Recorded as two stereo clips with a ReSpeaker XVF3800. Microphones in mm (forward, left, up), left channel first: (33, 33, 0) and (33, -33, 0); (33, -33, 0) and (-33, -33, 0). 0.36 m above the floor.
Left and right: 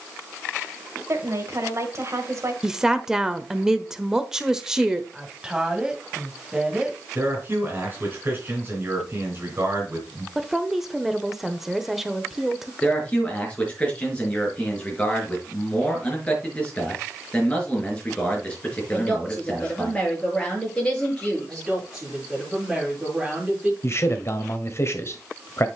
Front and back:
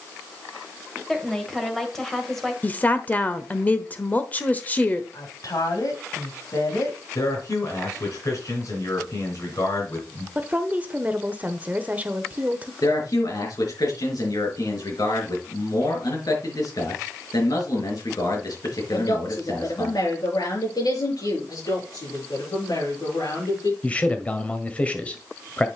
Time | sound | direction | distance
1.1 | a woman speaking | 80° right | 2.0 m
2.6 | a woman speaking | 20° right | 0.9 m
5.1 | a woman speaking | 15° right | 2.5 m
7.2 | a man speaking | 35° right | 4 m
10.3 | a woman speaking | 170° right | 0.9 m
12.8 | a man speaking | 20° left | 4.5 m
18.9 | a woman speaking | 15° left | 6.5 m
21.5 | a woman speaking | 5° right | 6.5 m
23.8 | a man speaking | 65° left | 1.5 m